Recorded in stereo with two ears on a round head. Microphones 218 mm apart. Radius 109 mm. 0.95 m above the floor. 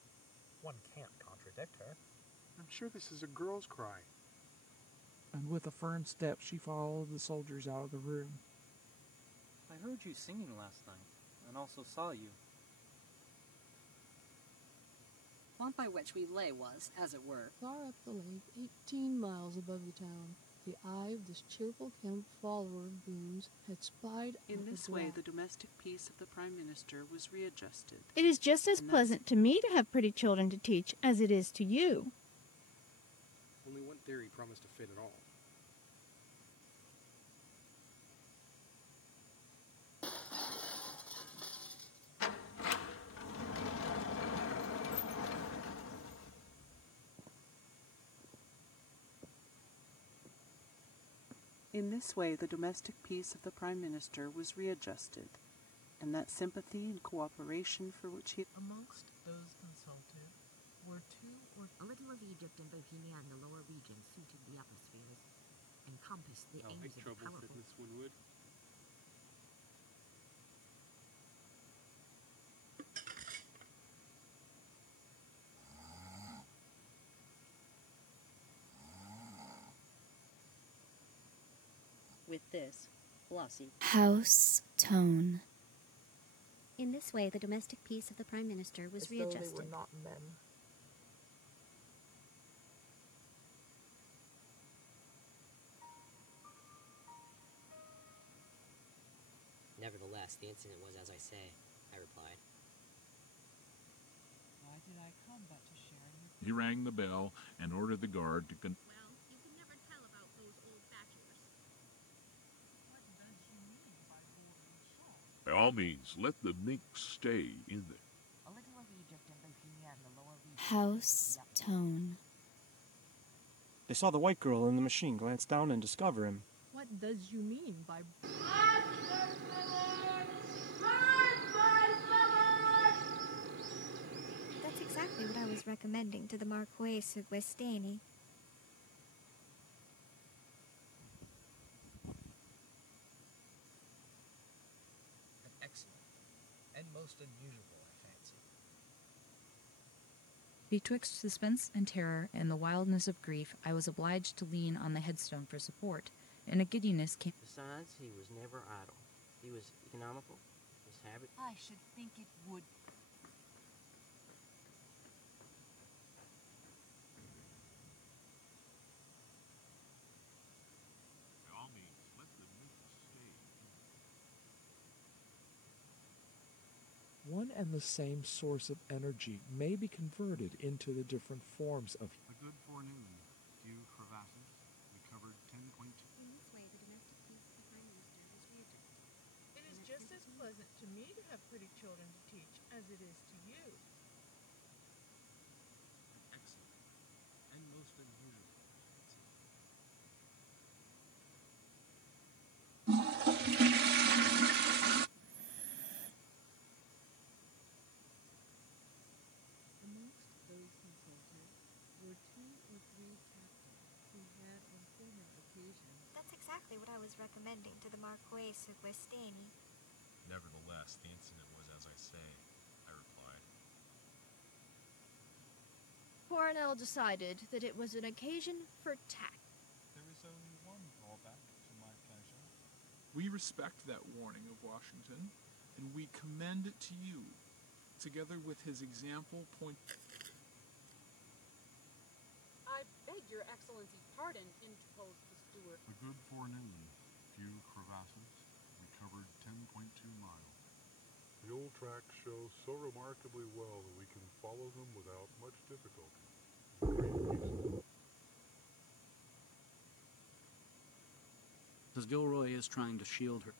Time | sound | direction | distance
0.6 | a man speaking | 10° left (ahead or behind) | ?
2.6 | a man speaking | 5° left (ahead or behind) | ?
5.3 | a woman speaking | 10° right (ahead or behind) | ?
9.7 | a man speaking | 15° right (ahead or behind) | ?
15.6 | a man speaking | 70° right (ahead or behind) | ?
17.6 | a woman speaking | 15° right (ahead or behind) | ?
24.5 | a woman speaking | 60° left (ahead or behind) | ?
28.2 | a woman speaking | 30° left (ahead or behind) | ?
33.6 | a man speaking | 50° left (ahead or behind) | ?
40.0 | breaking glass | 5° left (ahead or behind) | ?
42.2 | a sliding door | 55° left (ahead or behind) | ?
47.2 | footsteps | 25° right (ahead or behind) | ?
51.7 | a woman speaking | 10° left (ahead or behind) | ?
58.5 | a woman speaking | 70° left (ahead or behind) | ?
61.8 | a woman speaking | 60° right (ahead or behind) | ?
66.6 | a man speaking | 50° right (ahead or behind) | ?
72.8 | crumpling | 35° right (ahead or behind) | ?
75.6 | snoring | 15° right (ahead or behind) | ?
82.3 | a woman speaking | 30° left (ahead or behind) | ?
83.8 | a woman speaking | 35° right (ahead or behind) | ?
86.8 | a woman speaking | 35° left (ahead or behind) | ?
89.0 | a woman speaking | 15° right (ahead or behind) | ?
95.8 | a piano | 85° left | ?
99.8 | a man speaking | 30° right (ahead or behind) | ?
104.6 | a woman speaking | 25° left (ahead or behind) | ?
106.4 | a man speaking | 60° left (ahead or behind) | ?
108.8 | a woman speaking | 50° right (ahead or behind) | ?
112.9 | a woman speaking | 65° left (ahead or behind) | ?
115.5 | a man speaking | 50° left (ahead or behind) | ?
118.5 | a woman speaking | 5° right (ahead or behind) | ?
120.6 | a woman speaking | 25° left (ahead or behind) | ?
123.9 | a man speaking | 25° right (ahead or behind) | ?
126.7 | a woman speaking | 50° right (ahead or behind) | ?
128.2 | a shout | 50° right (ahead or behind) | ?
134.6 | a woman speaking | 35° left (ahead or behind) | ?
141.0 | breathing | 80° left | ?
145.4 | a man speaking | 45° right (ahead or behind) | ?
150.7 | a woman speaking | 40° left (ahead or behind) | ?
157.4 | a man speaking | centre (ahead or behind) | ?
161.4 | a woman speaking | centre (ahead or behind) | ?
162.8 | footsteps | 50° left (ahead or behind) | ?
167.2 | an explosion | 40° left (ahead or behind) | ?
171.4 | a man speaking | 70° left (ahead or behind) | ?
177.2 | a woman speaking | 30° left (ahead or behind) | ?
182.3 | a man speaking | 85° right | ?
186.2 | a woman speaking | 65° left (ahead or behind) | ?
189.6 | a woman speaking | 40° left (ahead or behind) | ?
196.1 | a man speaking | 80° left | ?
202.9 | a toilet flushing | 45° right (ahead or behind) | ?
205.2 | breathing | 50° right (ahead or behind) | ?
209.8 | a woman speaking | 45° right (ahead or behind) | ?
216.1 | a woman speaking | 80° left | ?
220.2 | a man speaking | 65° left (ahead or behind) | ?
226.3 | a woman speaking | 35° left (ahead or behind) | ?
229.9 | a man speaking | 5° left (ahead or behind) | ?
233.1 | a man speaking | 60° right (ahead or behind) | ?
239.9 | chewing | 35° right (ahead or behind) | ?
242.7 | a woman speaking | 15° left (ahead or behind) | ?
245.9 | a man speaking | 75° left (ahead or behind) | ?
251.4 | a man speaking | 10° right (ahead or behind) | ?
256.8 | a splash | 15° right (ahead or behind) | ?
261.9 | a man speaking | 60° left (ahead or behind) | ?